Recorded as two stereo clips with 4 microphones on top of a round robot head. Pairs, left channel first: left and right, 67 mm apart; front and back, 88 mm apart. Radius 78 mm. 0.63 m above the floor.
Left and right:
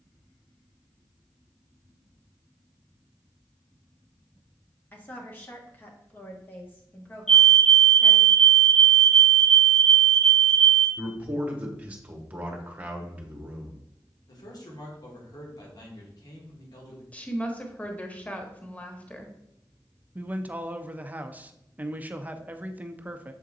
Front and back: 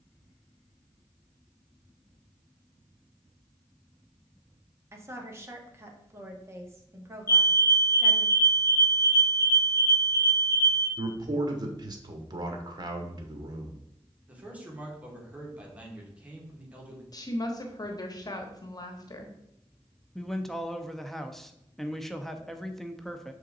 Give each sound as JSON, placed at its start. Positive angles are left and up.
{"t": 4.9, "sound": "a woman speaking", "azimuth_deg": 140, "distance_m": 1.5}
{"t": 7.3, "sound": "a fire alarm", "azimuth_deg": 15, "distance_m": 2.0}
{"t": 11.0, "sound": "a man speaking", "azimuth_deg": -155, "distance_m": 1.2}
{"t": 14.3, "sound": "a man speaking", "azimuth_deg": 110, "distance_m": 1.6}
{"t": 17.1, "sound": "a woman speaking", "azimuth_deg": 25, "distance_m": 1.1}
{"t": 20.1, "sound": "a man speaking", "azimuth_deg": -80, "distance_m": 0.6}